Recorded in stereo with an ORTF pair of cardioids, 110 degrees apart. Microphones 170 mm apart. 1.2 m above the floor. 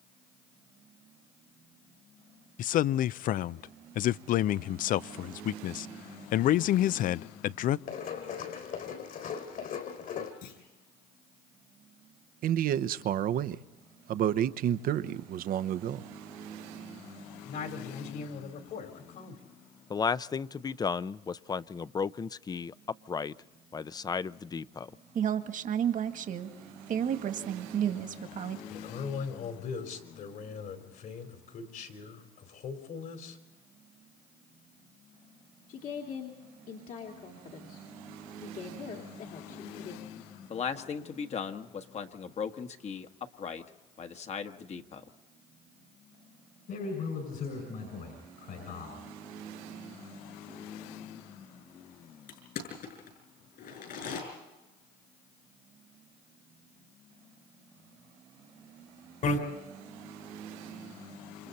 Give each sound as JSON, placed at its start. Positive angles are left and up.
{"t": 2.6, "sound": "a man speaking", "azimuth_deg": 60, "distance_m": 0.5}
{"t": 7.9, "sound": "running footsteps", "azimuth_deg": 65, "distance_m": 4.0}
{"t": 10.4, "sound": "a clunk", "azimuth_deg": 65, "distance_m": 7.5}
{"t": 12.4, "sound": "a man speaking", "azimuth_deg": -65, "distance_m": 0.9}
{"t": 17.4, "sound": "a man speaking", "azimuth_deg": 60, "distance_m": 4.0}
{"t": 19.9, "sound": "a man speaking", "azimuth_deg": 25, "distance_m": 0.6}
{"t": 25.1, "sound": "a woman speaking", "azimuth_deg": -55, "distance_m": 1.7}
{"t": 28.7, "sound": "a man speaking", "azimuth_deg": 65, "distance_m": 4.5}
{"t": 35.7, "sound": "a woman speaking", "azimuth_deg": 60, "distance_m": 2.5}
{"t": 40.5, "sound": "a man speaking", "azimuth_deg": 45, "distance_m": 1.5}
{"t": 46.7, "sound": "a man speaking", "azimuth_deg": 65, "distance_m": 6.5}
{"t": 52.3, "sound": "crushing", "azimuth_deg": 65, "distance_m": 6.5}
{"t": 59.2, "sound": "a bicycle bell", "azimuth_deg": 55, "distance_m": 3.5}